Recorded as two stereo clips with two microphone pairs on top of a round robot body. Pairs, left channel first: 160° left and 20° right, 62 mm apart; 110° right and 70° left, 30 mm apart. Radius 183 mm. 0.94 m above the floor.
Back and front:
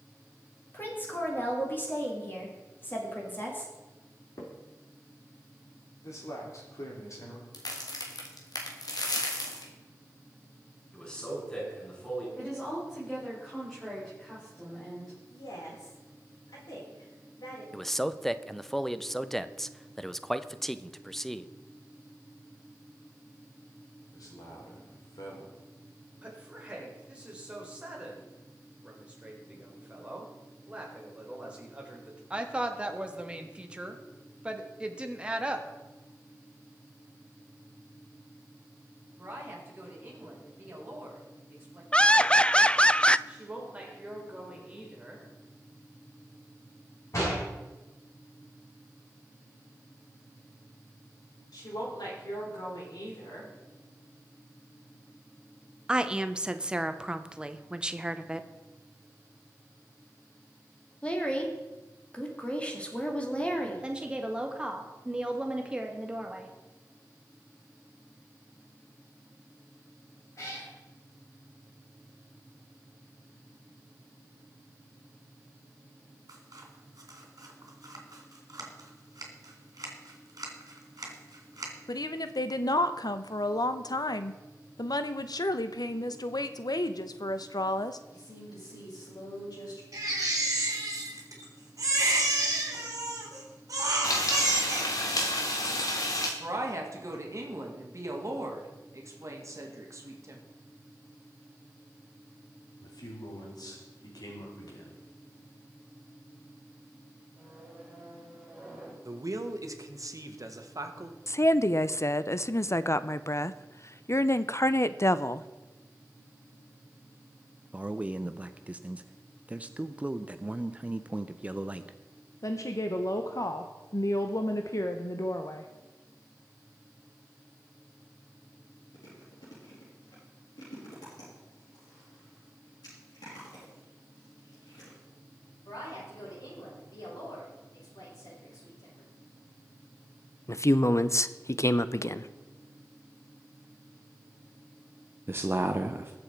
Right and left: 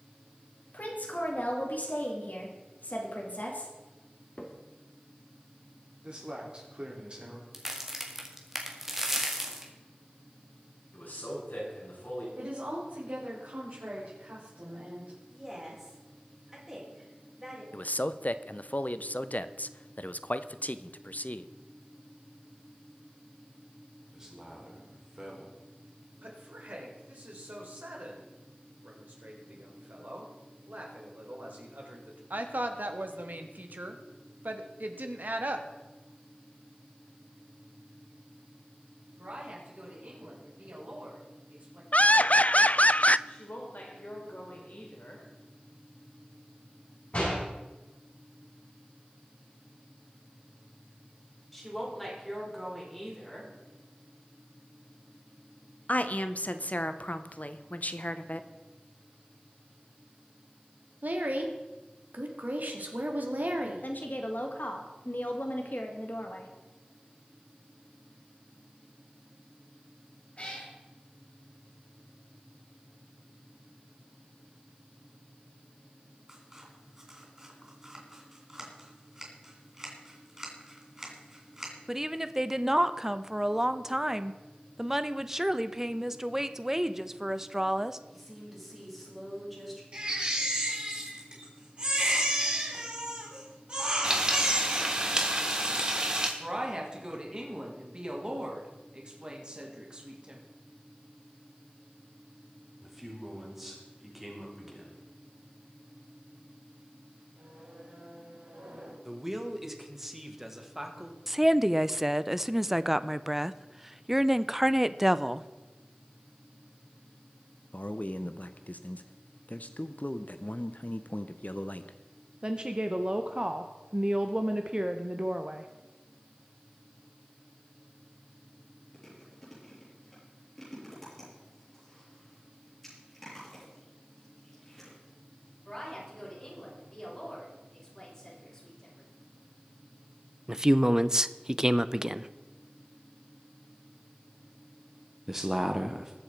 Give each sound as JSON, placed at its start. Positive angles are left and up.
{"t": 0.7, "sound": "a woman speaking", "azimuth_deg": -140, "distance_m": 2.0}
{"t": 4.4, "sound": "a crack", "azimuth_deg": -160, "distance_m": 1.7}
{"t": 6.0, "sound": "a man speaking", "azimuth_deg": 125, "distance_m": 3.5}
{"t": 7.5, "sound": "a crack", "azimuth_deg": 150, "distance_m": 2.0}
{"t": 10.9, "sound": "a man speaking", "azimuth_deg": -125, "distance_m": 7.0}
{"t": 12.4, "sound": "a woman speaking", "azimuth_deg": 75, "distance_m": 3.5}
{"t": 15.3, "sound": "a woman speaking", "azimuth_deg": 145, "distance_m": 4.5}
{"t": 17.7, "sound": "a man speaking", "azimuth_deg": -105, "distance_m": 0.7}
{"t": 24.1, "sound": "a man speaking", "azimuth_deg": 140, "distance_m": 4.0}
{"t": 26.2, "sound": "a man speaking", "azimuth_deg": 55, "distance_m": 3.5}
{"t": 32.3, "sound": "a woman speaking", "azimuth_deg": 55, "distance_m": 1.4}
{"t": 39.2, "sound": "a woman speaking", "azimuth_deg": 40, "distance_m": 5.0}
{"t": 41.9, "sound": "laughter", "azimuth_deg": -120, "distance_m": 0.6}
{"t": 43.3, "sound": "a woman speaking", "azimuth_deg": -85, "distance_m": 2.5}
{"t": 47.1, "sound": "a door slam", "azimuth_deg": -155, "distance_m": 6.5}
{"t": 51.5, "sound": "a woman speaking", "azimuth_deg": 160, "distance_m": 4.5}
{"t": 55.9, "sound": "a woman speaking", "azimuth_deg": -85, "distance_m": 1.0}
{"t": 61.0, "sound": "a woman speaking", "azimuth_deg": 90, "distance_m": 2.5}
{"t": 63.8, "sound": "a woman speaking", "azimuth_deg": -90, "distance_m": 1.9}
{"t": 70.4, "sound": "a cat meowing", "azimuth_deg": -160, "distance_m": 2.5}
{"t": 76.3, "sound": "scissors", "azimuth_deg": 0, "distance_m": 3.0}
{"t": 81.9, "sound": "a woman speaking", "azimuth_deg": 145, "distance_m": 0.7}
{"t": 88.1, "sound": "a woman speaking", "azimuth_deg": 155, "distance_m": 4.5}
{"t": 89.9, "sound": "a baby crying", "azimuth_deg": 15, "distance_m": 3.5}
{"t": 94.0, "sound": "frying", "azimuth_deg": 140, "distance_m": 0.6}
{"t": 96.4, "sound": "a woman speaking", "azimuth_deg": 15, "distance_m": 2.5}
{"t": 102.8, "sound": "a man speaking", "azimuth_deg": 150, "distance_m": 3.0}
{"t": 107.4, "sound": "a squeak", "azimuth_deg": 70, "distance_m": 7.5}
{"t": 109.0, "sound": "a man speaking", "azimuth_deg": -5, "distance_m": 1.7}
{"t": 111.3, "sound": "a woman speaking", "azimuth_deg": 135, "distance_m": 0.7}
{"t": 117.7, "sound": "a man speaking", "azimuth_deg": -80, "distance_m": 0.6}
{"t": 122.4, "sound": "a woman speaking", "azimuth_deg": 125, "distance_m": 0.8}
{"t": 128.9, "sound": "chewing", "azimuth_deg": 175, "distance_m": 5.5}
{"t": 135.7, "sound": "a woman speaking", "azimuth_deg": 180, "distance_m": 6.0}
{"t": 140.5, "sound": "a man speaking", "azimuth_deg": 125, "distance_m": 0.7}
{"t": 145.3, "sound": "a man speaking", "azimuth_deg": 10, "distance_m": 1.0}